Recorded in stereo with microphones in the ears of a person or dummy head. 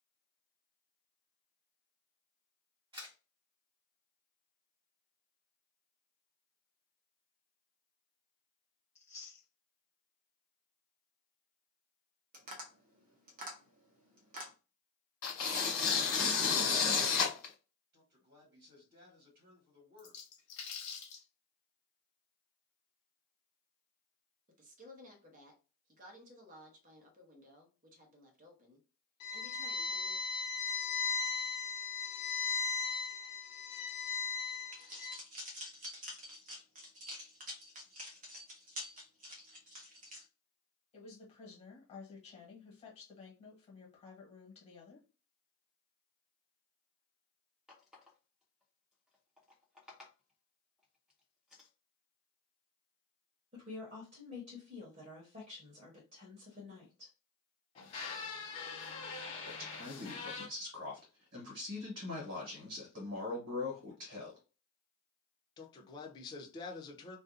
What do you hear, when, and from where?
2.9 s a camera shutter: 30° right (ahead or behind), 0.6 m
8.9 s chewing: 20° left (ahead or behind), 0.9 m
12.3 s tapping: 50° right (ahead or behind), 0.7 m
15.2 s tearing paper: 55° left (ahead or behind), 1.5 m
17.9 s a man speaking: 45° right (ahead or behind), 1.2 m
20.0 s a splash: 60° left (ahead or behind), 1.1 m
24.5 s a woman speaking: 35° right (ahead or behind), 0.8 m
29.2 s a violin: 55° left (ahead or behind), 1.0 m
34.7 s keys jangling: 50° right (ahead or behind), 0.7 m
40.9 s a woman speaking: 25° left (ahead or behind), 1.1 m
47.7 s a running tap: centre (ahead or behind), 0.7 m
53.5 s a woman speaking: 45° right (ahead or behind), 1.0 m
57.8 s a squeak: 35° left (ahead or behind), 1.1 m
59.5 s a man speaking: 75° right (ahead or behind), 1.2 m
65.6 s a man speaking: 25° left (ahead or behind), 0.7 m